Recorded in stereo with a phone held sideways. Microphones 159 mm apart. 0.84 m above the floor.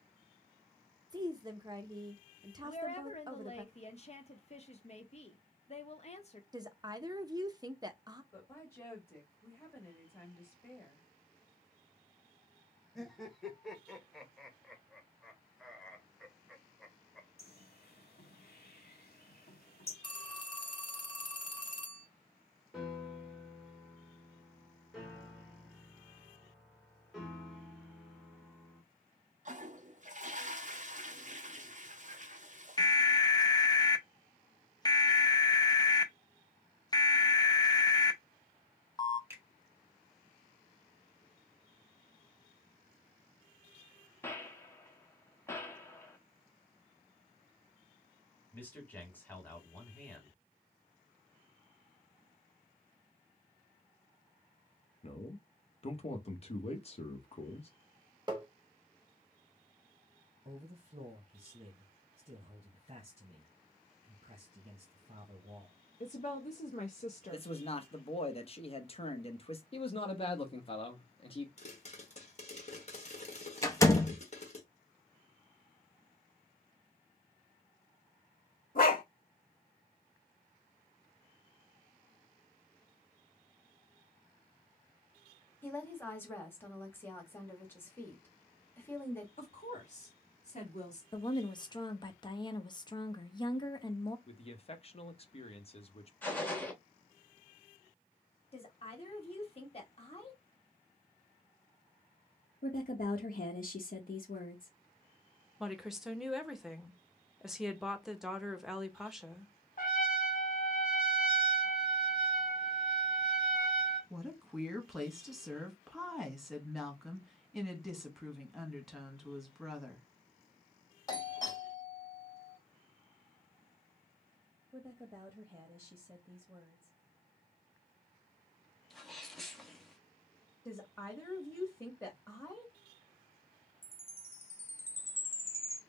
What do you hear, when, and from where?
1.1 s a woman speaking: 25° right (ahead or behind), 0.6 m
2.6 s a woman speaking: 40° left (ahead or behind), 0.8 m
6.5 s a woman speaking: 25° right (ahead or behind), 0.6 m
8.3 s a woman speaking: 15° left (ahead or behind), 1.8 m
12.9 s laughter: centre (ahead or behind), 1.1 m
17.4 s a bird: 80° left, 1.1 m
20.0 s a phone ringing: 30° left (ahead or behind), 0.8 m
22.7 s a piano: centre (ahead or behind), 1.3 m
29.4 s a toilet flushing: 50° right (ahead or behind), 0.6 m
32.8 s an alarm: 25° left (ahead or behind), 0.5 m
39.3 s a finger snap: 15° right (ahead or behind), 1.3 m
44.2 s a gunshot: 15° left (ahead or behind), 0.8 m
48.5 s a man speaking: 10° left (ahead or behind), 1.6 m
55.0 s a man speaking: 40° left (ahead or behind), 0.8 m
58.3 s tapping: 30° right (ahead or behind), 1.2 m
60.5 s a man speaking: 40° right (ahead or behind), 1.0 m
66.0 s a woman speaking: 45° left (ahead or behind), 0.6 m
67.3 s a man speaking: 40° left (ahead or behind), 0.8 m
69.7 s a man speaking: 35° left (ahead or behind), 1.0 m
71.6 s a pop: 45° left (ahead or behind), 1.4 m
73.6 s a door slam: 20° left (ahead or behind), 0.7 m
78.8 s a dog barking: 60° left (ahead or behind), 1.5 m
85.6 s a woman speaking: 15° left (ahead or behind), 1.5 m
89.4 s a woman speaking: 45° left (ahead or behind), 1.7 m
91.1 s a woman speaking: 30° left (ahead or behind), 0.8 m
94.3 s a man speaking: 40° left (ahead or behind), 0.7 m
96.2 s a gunshot: 10° left (ahead or behind), 1.0 m
98.5 s a woman speaking: 40° left (ahead or behind), 1.8 m
102.6 s a woman speaking: 60° left (ahead or behind), 0.9 m
105.6 s a woman speaking: 5° right (ahead or behind), 0.7 m
109.8 s a trumpet: 60° left (ahead or behind), 1.2 m
114.1 s a woman speaking: centre (ahead or behind), 1.3 m
121.1 s a doorbell: 25° left (ahead or behind), 1.2 m
124.7 s a woman speaking: 15° right (ahead or behind), 0.8 m
128.9 s a sneeze: centre (ahead or behind), 1.2 m
130.7 s a woman speaking: 10° left (ahead or behind), 1.2 m
133.8 s a chime: 15° left (ahead or behind), 1.0 m